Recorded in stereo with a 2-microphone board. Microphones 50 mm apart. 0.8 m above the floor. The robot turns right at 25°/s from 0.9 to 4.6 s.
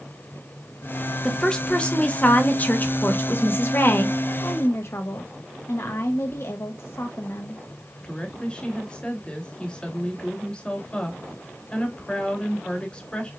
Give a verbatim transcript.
The first person we saw in the church porch was Missus Ray. Tell me your troubles, and I may be able to soften them. Directly she had said this, he suddenly blew himself up, and a proud and hard expression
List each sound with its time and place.
1.2 s a woman speaking: 20° left, 1.3 m; by 4.2 s 90° left, 1.3 m
4.3 s a woman speaking: 60° left (ahead or behind), 1.2 m
8.0 s a woman speaking: 15° left (ahead or behind), 2.5 m